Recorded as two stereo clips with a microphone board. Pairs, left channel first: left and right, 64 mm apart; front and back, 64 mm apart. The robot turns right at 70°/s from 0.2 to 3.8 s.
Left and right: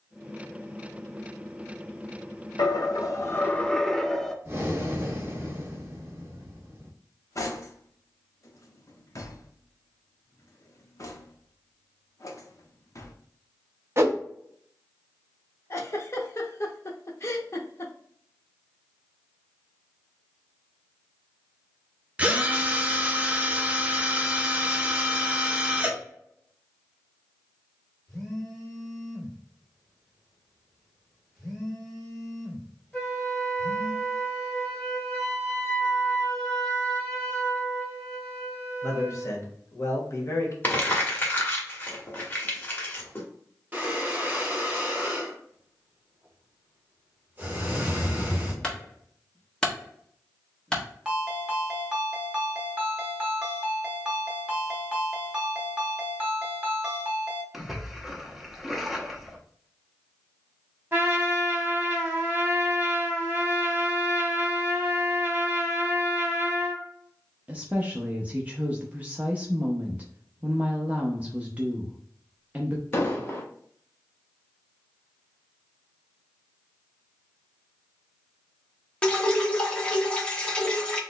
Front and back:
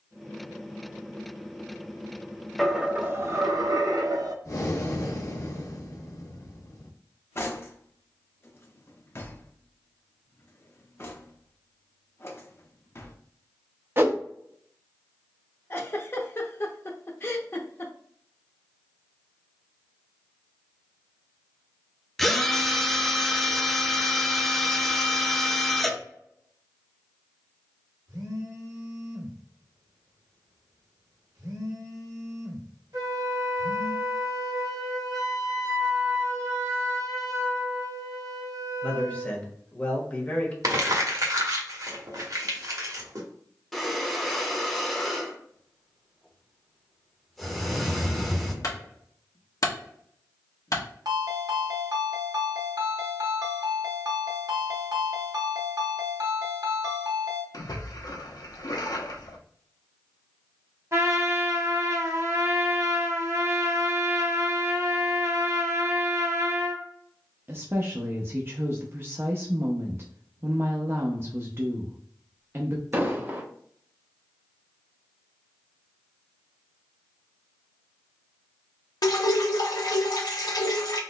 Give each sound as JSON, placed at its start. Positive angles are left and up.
{"t": 2.6, "sound": "a dropped coin", "azimuth_deg": 85, "distance_m": 0.5}
{"t": 4.5, "sound": "breathing", "azimuth_deg": -35, "distance_m": 0.8}
{"t": 7.3, "sound": "cutlery clinking", "azimuth_deg": 50, "distance_m": 0.6}
{"t": 14.0, "sound": "a whoosh", "azimuth_deg": -130, "distance_m": 0.6}
{"t": 15.7, "sound": "a giggle", "azimuth_deg": 50, "distance_m": 0.7}
{"t": 22.2, "sound": "a drill", "azimuth_deg": -85, "distance_m": 0.5}
{"t": 28.1, "sound": "a phone buzzing", "azimuth_deg": 180, "distance_m": 1.9}
{"t": 32.9, "sound": "a flute", "azimuth_deg": 170, "distance_m": 1.9}
{"t": 38.8, "sound": "a man speaking", "azimuth_deg": 60, "distance_m": 1.2}
{"t": 40.6, "sound": "crumpling", "azimuth_deg": 150, "distance_m": 1.1}
{"t": 43.7, "sound": "breathing", "azimuth_deg": -90, "distance_m": 1.0}
{"t": 48.6, "sound": "a clunk", "azimuth_deg": 15, "distance_m": 1.0}
{"t": 51.0, "sound": "a ringtone", "azimuth_deg": -165, "distance_m": 1.0}
{"t": 57.5, "sound": "a splash", "azimuth_deg": -5, "distance_m": 0.7}
{"t": 60.9, "sound": "a trumpet", "azimuth_deg": -145, "distance_m": 1.1}
{"t": 67.5, "sound": "a woman speaking", "azimuth_deg": -145, "distance_m": 0.5}
{"t": 72.9, "sound": "an explosion", "azimuth_deg": 130, "distance_m": 0.7}
{"t": 79.0, "sound": "dripping", "azimuth_deg": 15, "distance_m": 0.7}